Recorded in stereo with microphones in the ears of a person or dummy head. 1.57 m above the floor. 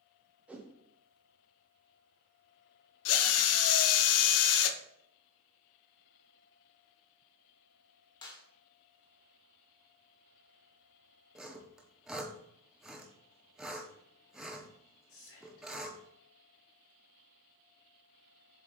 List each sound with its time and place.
0.5 s a whoosh: 5° right (ahead or behind), 1.1 m
3.0 s a drill: 70° left (ahead or behind), 0.6 m
8.2 s a clap: 20° left (ahead or behind), 1.2 m
11.3 s sawing: 5° right (ahead or behind), 0.9 m
15.1 s whispering: 75° left (ahead or behind), 4 m